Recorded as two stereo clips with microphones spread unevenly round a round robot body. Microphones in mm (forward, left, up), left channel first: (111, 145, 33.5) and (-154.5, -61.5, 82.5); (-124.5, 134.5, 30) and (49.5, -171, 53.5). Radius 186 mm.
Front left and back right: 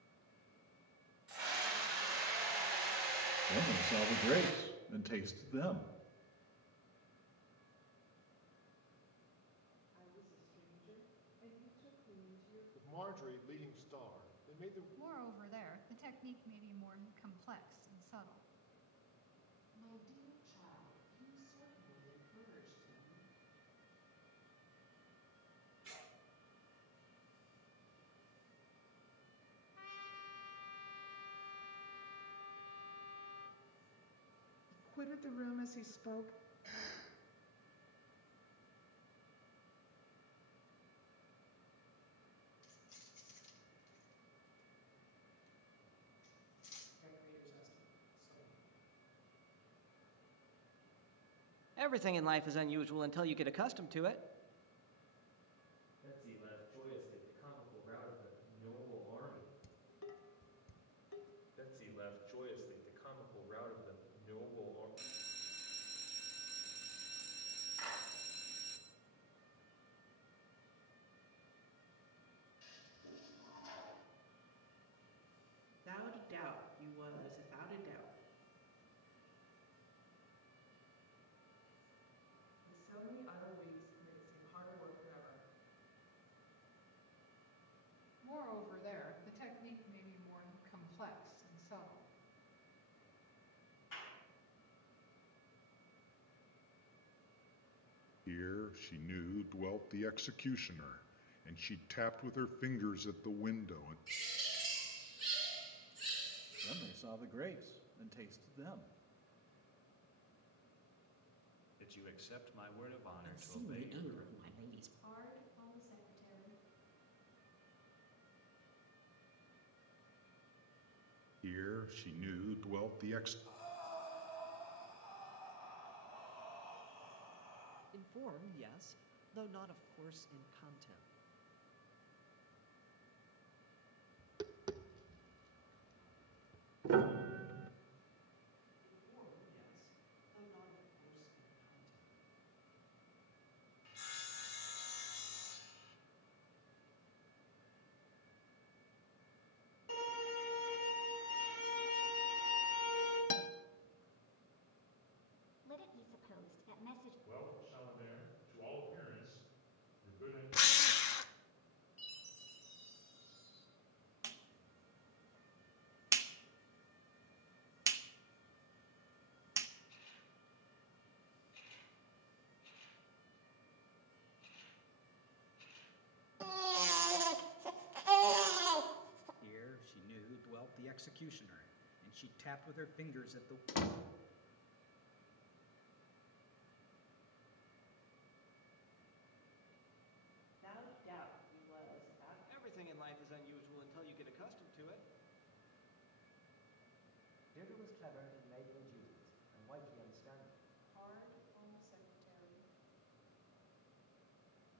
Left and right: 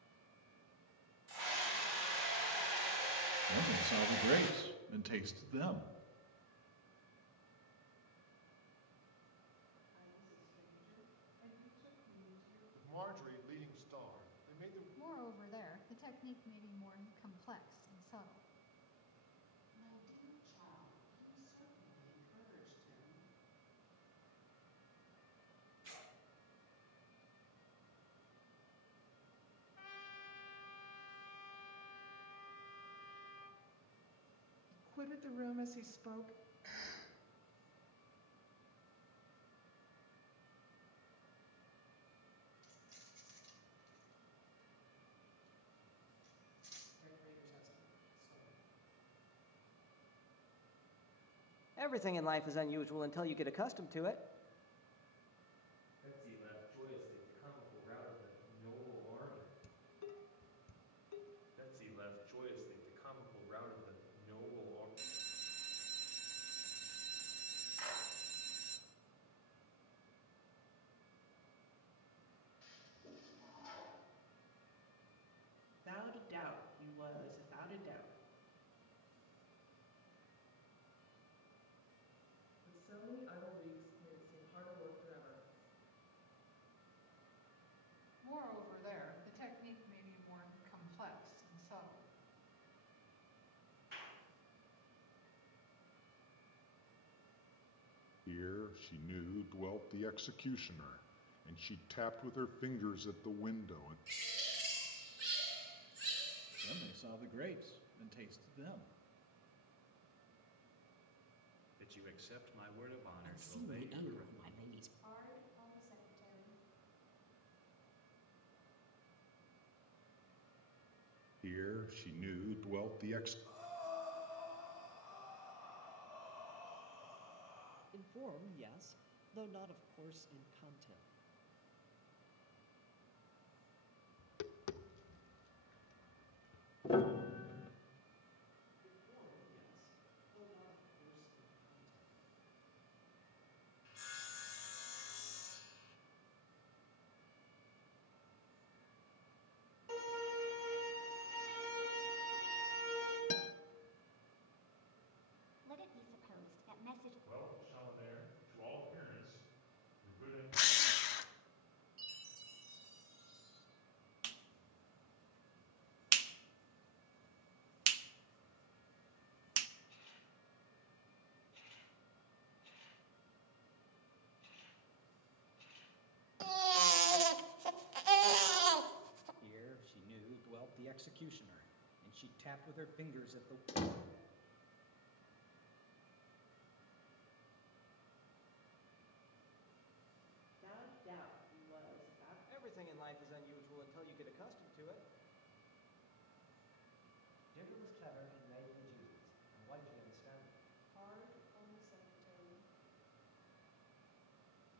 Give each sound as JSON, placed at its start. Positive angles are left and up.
{"t": 1.3, "sound": "a scream", "azimuth_deg": -55, "distance_m": 6.5}
{"t": 3.5, "sound": "a man speaking", "azimuth_deg": -40, "distance_m": 1.2}
{"t": 9.9, "sound": "a woman speaking", "azimuth_deg": -30, "distance_m": 2.5}
{"t": 12.8, "sound": "a man speaking", "azimuth_deg": -35, "distance_m": 1.8}
{"t": 15.0, "sound": "a woman speaking", "azimuth_deg": -170, "distance_m": 1.4}
{"t": 19.7, "sound": "a woman speaking", "azimuth_deg": -45, "distance_m": 7.5}
{"t": 25.8, "sound": "tearing paper", "azimuth_deg": -55, "distance_m": 6.0}
{"t": 29.8, "sound": "a trumpet", "azimuth_deg": 60, "distance_m": 1.7}
{"t": 34.7, "sound": "a woman speaking", "azimuth_deg": -5, "distance_m": 1.4}
{"t": 36.6, "sound": "a cough", "azimuth_deg": -65, "distance_m": 6.0}
{"t": 42.6, "sound": "keys jangling", "azimuth_deg": 0, "distance_m": 2.0}
{"t": 47.0, "sound": "a man speaking", "azimuth_deg": -10, "distance_m": 7.0}
{"t": 51.8, "sound": "a man speaking", "azimuth_deg": -170, "distance_m": 0.6}
{"t": 56.0, "sound": "a man speaking", "azimuth_deg": -30, "distance_m": 7.5}
{"t": 59.6, "sound": "dishes clattering", "azimuth_deg": 80, "distance_m": 1.2}
{"t": 61.6, "sound": "a man speaking", "azimuth_deg": -15, "distance_m": 3.5}
{"t": 65.0, "sound": "a bell", "azimuth_deg": -50, "distance_m": 1.5}
{"t": 67.8, "sound": "a clap", "azimuth_deg": -45, "distance_m": 7.0}
{"t": 72.6, "sound": "a toilet flushing", "azimuth_deg": 35, "distance_m": 2.0}
{"t": 75.8, "sound": "a woman speaking", "azimuth_deg": -85, "distance_m": 2.0}
{"t": 82.7, "sound": "a woman speaking", "azimuth_deg": 45, "distance_m": 5.0}
{"t": 88.2, "sound": "a woman speaking", "azimuth_deg": -25, "distance_m": 2.5}
{"t": 93.9, "sound": "a clap", "azimuth_deg": 5, "distance_m": 5.5}
{"t": 98.3, "sound": "a man speaking", "azimuth_deg": 60, "distance_m": 0.6}
{"t": 104.1, "sound": "a bird", "azimuth_deg": -40, "distance_m": 6.0}
{"t": 106.6, "sound": "a man speaking", "azimuth_deg": -50, "distance_m": 0.9}
{"t": 111.8, "sound": "a man speaking", "azimuth_deg": 0, "distance_m": 1.6}
{"t": 113.2, "sound": "a woman speaking", "azimuth_deg": -80, "distance_m": 1.4}
{"t": 115.0, "sound": "a woman speaking", "azimuth_deg": -20, "distance_m": 7.0}
{"t": 121.4, "sound": "a man speaking", "azimuth_deg": -115, "distance_m": 1.0}
{"t": 123.5, "sound": "breathing", "azimuth_deg": 30, "distance_m": 4.0}
{"t": 127.9, "sound": "a man speaking", "azimuth_deg": -125, "distance_m": 0.7}
{"t": 134.2, "sound": "tapping", "azimuth_deg": 135, "distance_m": 0.6}
{"t": 136.8, "sound": "a piano", "azimuth_deg": -175, "distance_m": 1.1}
{"t": 138.8, "sound": "a man speaking", "azimuth_deg": 10, "distance_m": 6.5}
{"t": 143.8, "sound": "sawing", "azimuth_deg": 65, "distance_m": 1.1}
{"t": 149.9, "sound": "a violin", "azimuth_deg": -10, "distance_m": 4.5}
{"t": 153.3, "sound": "a guitar", "azimuth_deg": 50, "distance_m": 0.7}
{"t": 155.7, "sound": "a woman speaking", "azimuth_deg": -15, "distance_m": 1.5}
{"t": 157.2, "sound": "a man speaking", "azimuth_deg": -20, "distance_m": 4.0}
{"t": 160.5, "sound": "a drill", "azimuth_deg": 80, "distance_m": 0.5}
{"t": 162.0, "sound": "a chime", "azimuth_deg": -35, "distance_m": 4.0}
{"t": 164.2, "sound": "a clap", "azimuth_deg": -55, "distance_m": 0.7}
{"t": 169.9, "sound": "a camera shutter", "azimuth_deg": 15, "distance_m": 6.0}
{"t": 176.4, "sound": "a baby crying", "azimuth_deg": -55, "distance_m": 0.9}
{"t": 179.4, "sound": "a man speaking", "azimuth_deg": 15, "distance_m": 1.0}
{"t": 183.7, "sound": "a door slam", "azimuth_deg": 50, "distance_m": 1.2}
{"t": 190.6, "sound": "a woman speaking", "azimuth_deg": 15, "distance_m": 2.5}
{"t": 192.5, "sound": "a man speaking", "azimuth_deg": 45, "distance_m": 1.4}
{"t": 197.5, "sound": "a man speaking", "azimuth_deg": -50, "distance_m": 3.0}
{"t": 200.9, "sound": "a woman speaking", "azimuth_deg": 20, "distance_m": 4.5}